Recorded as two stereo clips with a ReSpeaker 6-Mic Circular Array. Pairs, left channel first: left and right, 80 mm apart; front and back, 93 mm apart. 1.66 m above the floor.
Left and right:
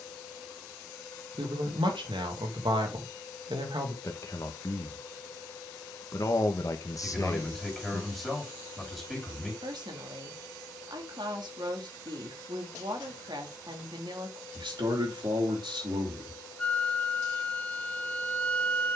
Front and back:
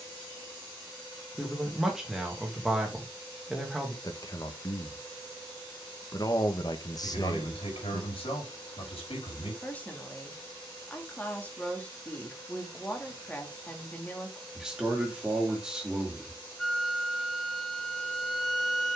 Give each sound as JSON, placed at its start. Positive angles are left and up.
{"t": 1.4, "sound": "a man speaking", "azimuth_deg": -95, "distance_m": 2.5}
{"t": 4.0, "sound": "a man speaking", "azimuth_deg": 45, "distance_m": 1.5}
{"t": 7.0, "sound": "a man speaking", "azimuth_deg": 0, "distance_m": 4.5}
{"t": 9.6, "sound": "a woman speaking", "azimuth_deg": -70, "distance_m": 2.5}
{"t": 14.6, "sound": "a man speaking", "azimuth_deg": -95, "distance_m": 3.0}
{"t": 16.6, "sound": "a flute", "azimuth_deg": 80, "distance_m": 1.1}